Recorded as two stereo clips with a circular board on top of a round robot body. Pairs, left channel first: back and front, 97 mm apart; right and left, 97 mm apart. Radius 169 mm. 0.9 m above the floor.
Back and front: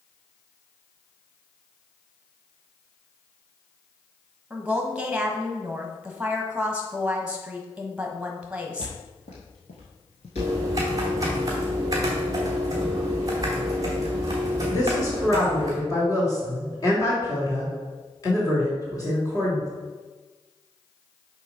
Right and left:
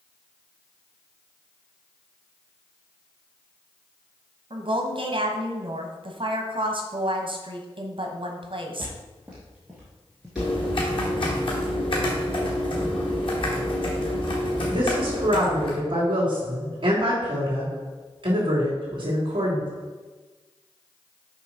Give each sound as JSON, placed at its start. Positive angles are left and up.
{"t": 4.5, "sound": "a woman speaking", "azimuth_deg": 75, "distance_m": 1.4}
{"t": 8.8, "sound": "footsteps", "azimuth_deg": 165, "distance_m": 2.0}
{"t": 10.4, "sound": "typing on a keyboard", "azimuth_deg": -55, "distance_m": 1.0}
{"t": 14.7, "sound": "a woman speaking", "azimuth_deg": 125, "distance_m": 3.0}